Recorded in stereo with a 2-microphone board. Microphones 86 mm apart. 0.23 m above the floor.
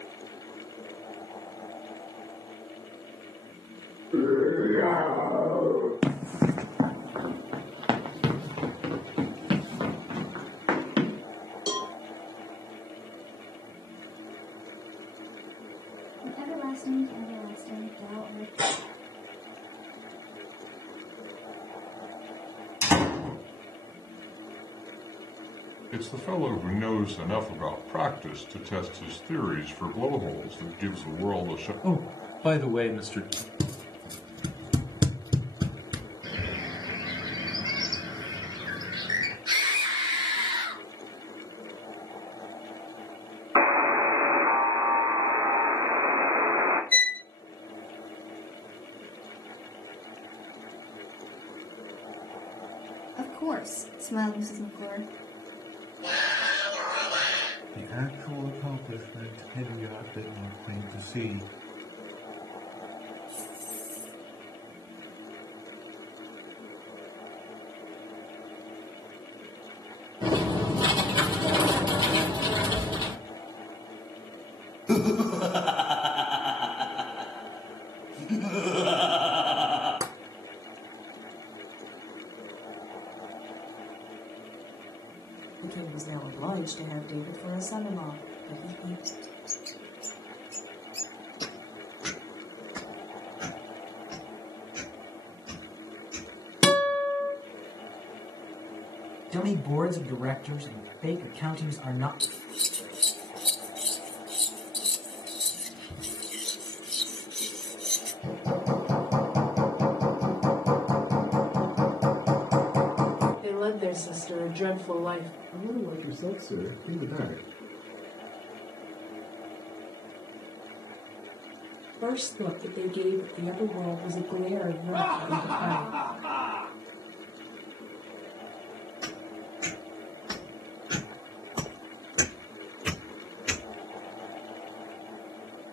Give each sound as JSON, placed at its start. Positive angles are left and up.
{"t": 4.1, "sound": "a scream", "side_deg": -75, "distance_m": 4.5}
{"t": 6.0, "sound": "running footsteps", "side_deg": -5, "distance_m": 0.8}
{"t": 11.7, "sound": "a cowbell", "side_deg": -65, "distance_m": 1.7}
{"t": 16.2, "sound": "a woman speaking", "side_deg": -55, "distance_m": 2.0}
{"t": 18.6, "sound": "tearing paper", "side_deg": -70, "distance_m": 1.9}
{"t": 22.8, "sound": "a door slam", "side_deg": -25, "distance_m": 1.2}
{"t": 25.9, "sound": "a man speaking", "side_deg": 5, "distance_m": 1.3}
{"t": 31.8, "sound": "a man speaking", "side_deg": 10, "distance_m": 1.1}
{"t": 33.3, "sound": "tape being pulled", "side_deg": -65, "distance_m": 0.9}
{"t": 36.2, "sound": "a bird", "side_deg": -50, "distance_m": 1.8}
{"t": 39.5, "sound": "a scream", "side_deg": -60, "distance_m": 3.0}
{"t": 43.5, "sound": "a buzzer", "side_deg": -55, "distance_m": 1.4}
{"t": 46.9, "sound": "a violin", "side_deg": 20, "distance_m": 0.8}
{"t": 53.2, "sound": "a woman speaking", "side_deg": 40, "distance_m": 1.3}
{"t": 56.0, "sound": "a shout", "side_deg": -45, "distance_m": 4.5}
{"t": 57.8, "sound": "a man speaking", "side_deg": -30, "distance_m": 1.0}
{"t": 63.3, "sound": "keys jangling", "side_deg": -80, "distance_m": 4.5}
{"t": 70.2, "sound": "typing on a keyboard", "side_deg": -60, "distance_m": 5.0}
{"t": 74.9, "sound": "laughter", "side_deg": -5, "distance_m": 1.2}
{"t": 80.0, "sound": "tapping", "side_deg": -45, "distance_m": 0.9}
{"t": 85.6, "sound": "a woman speaking", "side_deg": 40, "distance_m": 1.4}
{"t": 89.0, "sound": "a bird", "side_deg": 30, "distance_m": 0.9}
{"t": 91.4, "sound": "footsteps", "side_deg": 60, "distance_m": 0.6}
{"t": 96.6, "sound": "a guitar", "side_deg": 5, "distance_m": 2.0}
{"t": 99.3, "sound": "a man speaking", "side_deg": -5, "distance_m": 1.9}
{"t": 102.2, "sound": "scissors", "side_deg": 5, "distance_m": 0.5}
{"t": 108.2, "sound": "hammering", "side_deg": -45, "distance_m": 4.0}
{"t": 113.4, "sound": "a woman speaking", "side_deg": -55, "distance_m": 4.0}
{"t": 115.5, "sound": "a man speaking", "side_deg": -30, "distance_m": 2.0}
{"t": 122.0, "sound": "a woman speaking", "side_deg": -65, "distance_m": 3.5}
{"t": 124.9, "sound": "laughter", "side_deg": -55, "distance_m": 4.5}
{"t": 129.0, "sound": "footsteps", "side_deg": -45, "distance_m": 2.5}